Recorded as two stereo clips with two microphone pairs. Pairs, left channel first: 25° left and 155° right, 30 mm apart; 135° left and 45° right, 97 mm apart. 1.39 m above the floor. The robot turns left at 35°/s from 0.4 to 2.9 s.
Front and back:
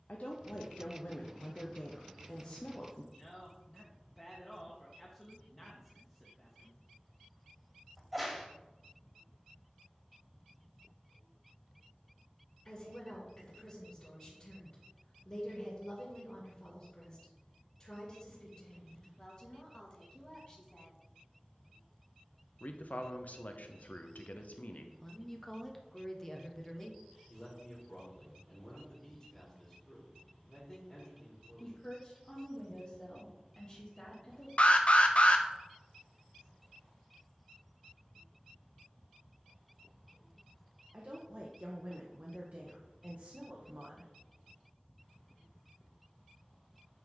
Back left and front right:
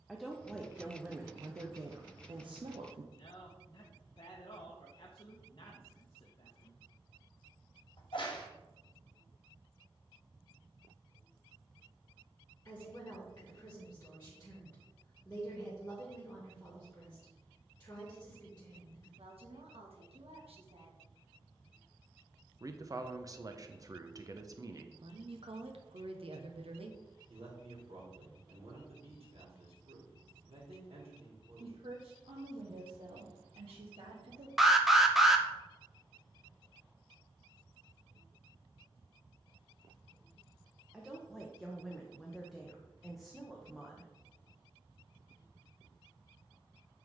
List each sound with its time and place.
0.1 s a woman speaking: 45° left, 0.7 m; by 3.0 s 45° right, 0.7 m
3.1 s a man speaking: 90° left, 0.9 m
8.0 s a crack: 110° left, 1.5 m
12.7 s a woman speaking: 65° left, 2.5 m
19.2 s a woman speaking: 40° right, 1.6 m
22.6 s a man speaking: 5° left, 0.7 m
25.0 s a woman speaking: 55° right, 1.0 m
27.3 s a man speaking: 50° right, 2.0 m
31.6 s a woman speaking: 40° right, 1.2 m
34.6 s an alarm: 40° left, 0.7 m
40.9 s a woman speaking: 135° right, 1.0 m